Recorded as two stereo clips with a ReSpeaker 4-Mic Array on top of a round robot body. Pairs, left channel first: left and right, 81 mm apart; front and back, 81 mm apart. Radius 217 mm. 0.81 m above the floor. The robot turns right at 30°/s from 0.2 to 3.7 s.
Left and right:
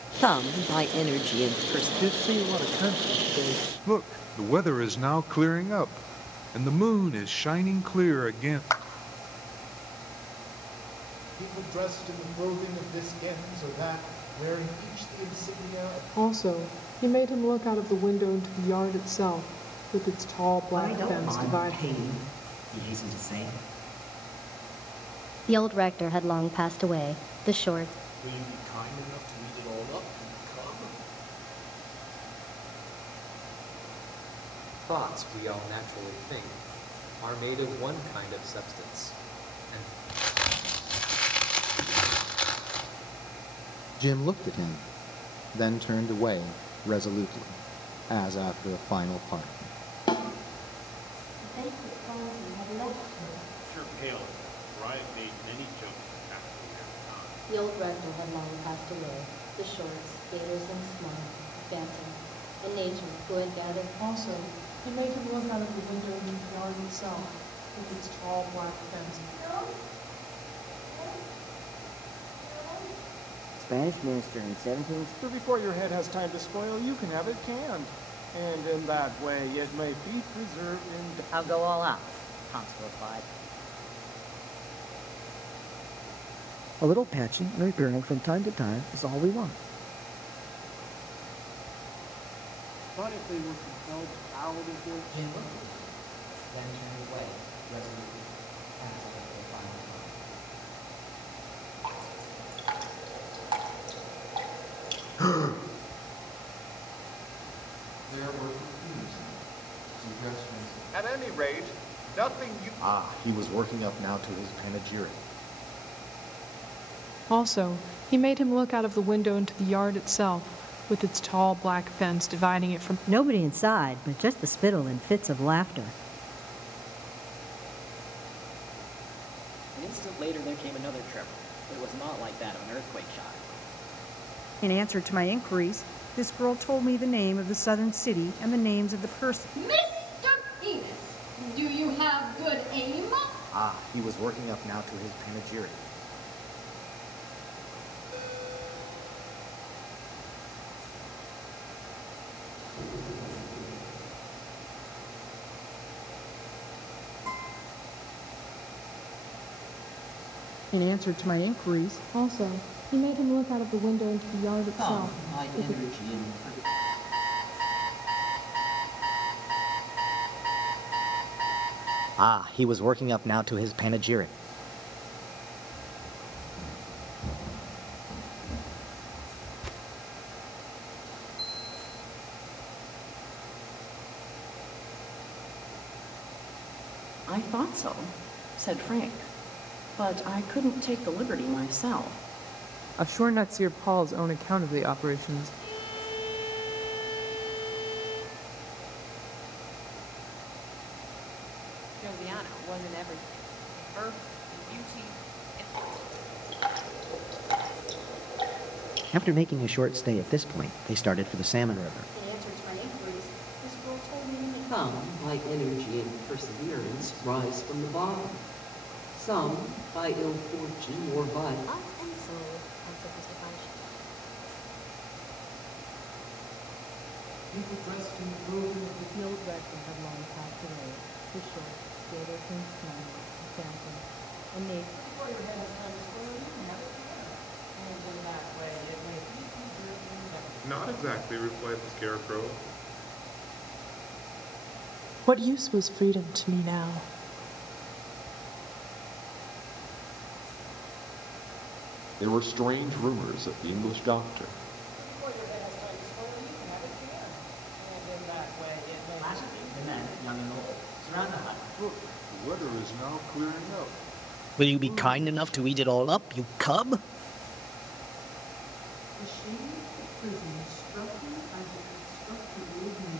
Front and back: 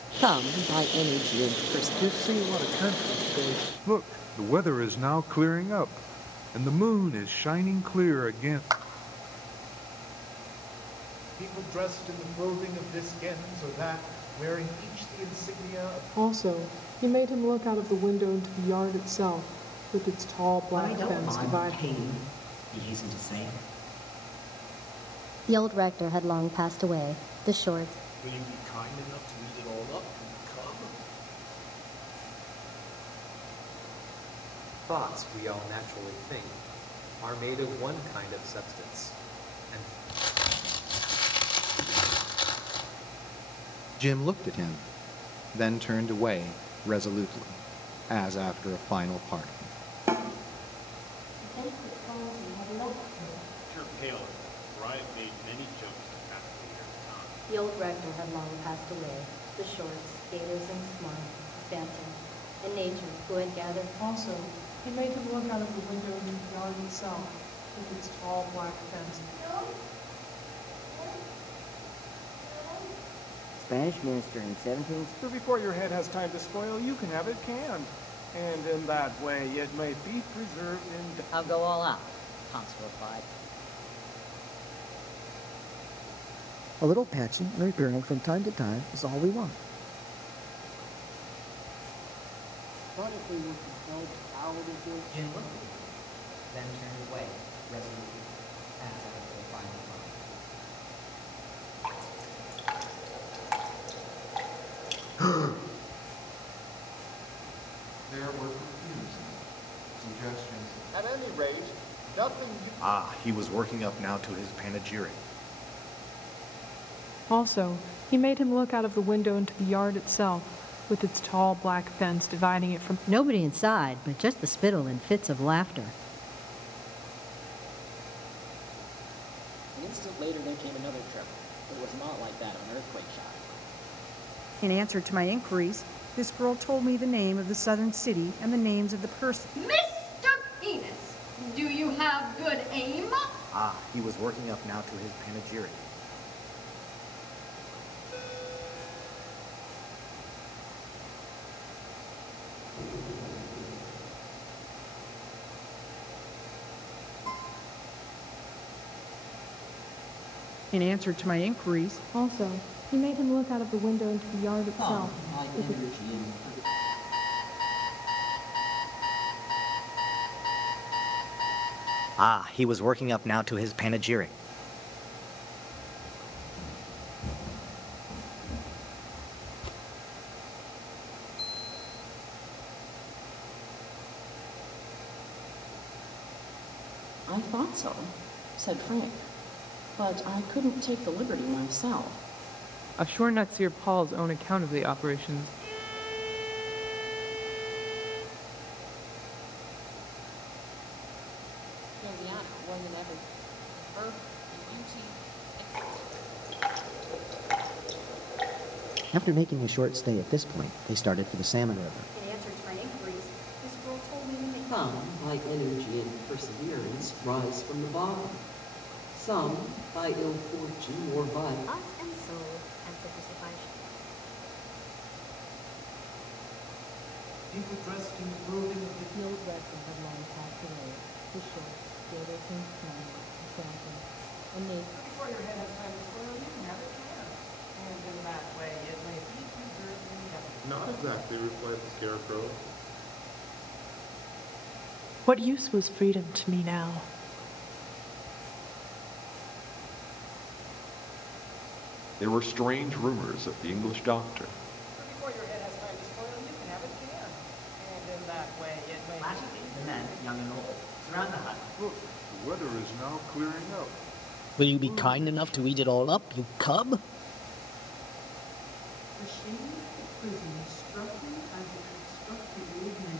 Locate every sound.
0.2 s a woman speaking: 150° left, 0.9 m; by 1.9 s 160° right, 0.9 m
2.0 s a man speaking: 150° right, 1.5 m; by 3.8 s 100° right, 1.5 m
3.9 s a man speaking: 175° right, 0.9 m
8.7 s a clap: 140° left, 1.5 m
11.4 s a man speaking: 105° right, 4 m
16.2 s a woman speaking: 150° left, 1.4 m
20.7 s a man speaking: 30° right, 8 m
25.5 s a woman speaking: 165° left, 1.0 m
28.2 s a man speaking: 50° right, 4.5 m
34.9 s a man speaking: 125° right, 3.5 m
40.1 s a crack: 15° left, 3 m
44.0 s a man speaking: 80° left, 0.7 m
50.1 s a snare drum: 120° left, 1.3 m
51.4 s a woman speaking: 30° right, 6.5 m
53.7 s a man speaking: 35° right, 4 m
57.5 s a woman speaking: 110° right, 4 m
64.0 s a woman speaking: 55° right, 6 m
69.3 s a child speaking: 140° right, 4.5 m
73.6 s a man speaking: 55° right, 1.0 m
75.2 s a man speaking: 55° right, 1.6 m
81.3 s a man speaking: 30° right, 1.4 m
86.8 s a man speaking: 140° right, 0.5 m
93.0 s a man speaking: 175° right, 2 m
95.1 s a man speaking: 100° right, 6 m
101.8 s dripping: 95° right, 6.5 m
105.2 s a gasp: 40° left, 3 m
108.1 s a man speaking: 90° right, 8.5 m
110.9 s a man speaking: straight behind, 3 m
112.8 s a man speaking: 90° right, 2 m
117.3 s a woman speaking: 10° right, 1.0 m
123.1 s a woman speaking: 120° right, 0.9 m
129.8 s a man speaking: 165° right, 2.5 m
134.6 s a woman speaking: 135° left, 0.8 m
139.6 s a shout: 95° right, 2.5 m
143.5 s a man speaking: 130° right, 1.7 m
148.1 s a ringtone: 80° right, 8.5 m
152.8 s a splash: 60° right, 10 m
157.3 s a guitar: 35° right, 5.5 m
160.7 s a woman speaking: 80° left, 0.7 m
162.1 s a woman speaking: 110° right, 1.4 m
164.8 s a woman speaking: straight ahead, 6.5 m
166.6 s an alarm clock: 20° right, 6 m
172.2 s a man speaking: 90° right, 0.6 m
175.7 s running footsteps: 35° right, 2.5 m; by 179.5 s 25° left, 3 m
179.6 s tearing paper: straight ahead, 2.0 m
181.4 s a chime: 5° left, 3 m
187.3 s a woman speaking: 165° right, 2.5 m
193.0 s a woman speaking: 115° right, 0.7 m
195.6 s a violin: 105° left, 1.2 m
202.0 s a woman speaking: 160° right, 2.5 m
205.7 s dripping: 85° right, 5.5 m
209.1 s a man speaking: 165° right, 0.9 m
212.2 s a woman speaking: 120° right, 4.5 m
214.7 s a woman speaking: 20° left, 3.5 m
221.7 s a woman speaking: 50° left, 1.9 m
227.5 s a man speaking: 100° right, 9 m
229.1 s a woman speaking: 155° right, 1.6 m
234.9 s a man speaking: 70° right, 7.5 m
240.6 s a man speaking: straight behind, 4 m
245.3 s a woman speaking: 110° right, 1.1 m
252.2 s a man speaking: 80° right, 2.5 m
255.0 s a man speaking: 100° right, 5 m
259.2 s a man speaking: 65° right, 9 m
261.8 s a man speaking: 115° right, 3 m
264.6 s a man speaking: straight ahead, 0.5 m
269.2 s a woman speaking: 45° right, 10 m